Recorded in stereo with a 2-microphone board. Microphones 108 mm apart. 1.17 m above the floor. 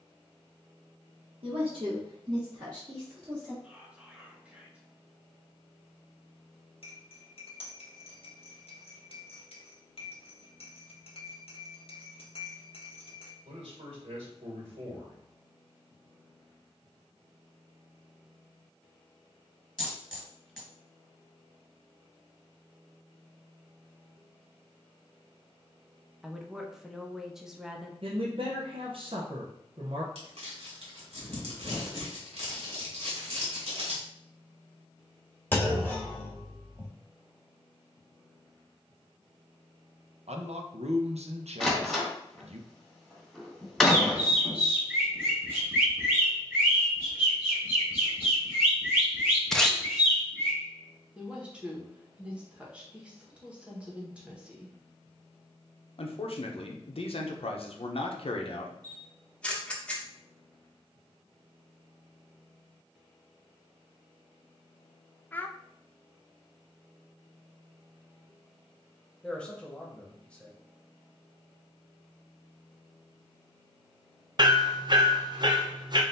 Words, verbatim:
It was true, and its touch, a subtle sense. Let us first ask for reform. I would work for low wages rather. Then we'd better have supper, remarked. Unlock rooms and chests. You. It was true, and its touch, a subtle sense of intimacy. Unfortunately, these enterprises were not carried out. There are such a lot of them, he said.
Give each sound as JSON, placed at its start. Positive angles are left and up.
{"t": 1.4, "sound": "a woman speaking", "side_deg": -65, "distance_m": 1.6}
{"t": 3.6, "sound": "whispering", "side_deg": -10, "distance_m": 1.4}
{"t": 6.8, "sound": "cutlery clinking", "side_deg": 65, "distance_m": 1.2}
{"t": 13.4, "sound": "a man speaking", "side_deg": -70, "distance_m": 1.9}
{"t": 19.8, "sound": "a dropped coin", "side_deg": 5, "distance_m": 2.0}
{"t": 26.2, "sound": "a woman speaking", "side_deg": -5, "distance_m": 0.6}
{"t": 28.0, "sound": "a man speaking", "side_deg": -60, "distance_m": 0.7}
{"t": 30.1, "sound": "crumpling", "side_deg": -70, "distance_m": 2.0}
{"t": 35.5, "sound": "a clunk", "side_deg": 15, "distance_m": 1.7}
{"t": 40.3, "sound": "a man speaking", "side_deg": -85, "distance_m": 0.6}
{"t": 41.6, "sound": "a door slam", "side_deg": 5, "distance_m": 2.0}
{"t": 43.8, "sound": "a bird", "side_deg": -20, "distance_m": 1.7}
{"t": 49.5, "sound": "tape being pulled", "side_deg": 5, "distance_m": 0.5}
{"t": 51.1, "sound": "a woman speaking", "side_deg": -10, "distance_m": 1.3}
{"t": 56.0, "sound": "a man speaking", "side_deg": 60, "distance_m": 0.8}
{"t": 58.8, "sound": "a camera shutter", "side_deg": 10, "distance_m": 0.8}
{"t": 65.3, "sound": "a child speaking", "side_deg": 15, "distance_m": 0.5}
{"t": 69.2, "sound": "a man speaking", "side_deg": 10, "distance_m": 1.2}
{"t": 74.4, "sound": "hammering", "side_deg": -40, "distance_m": 0.7}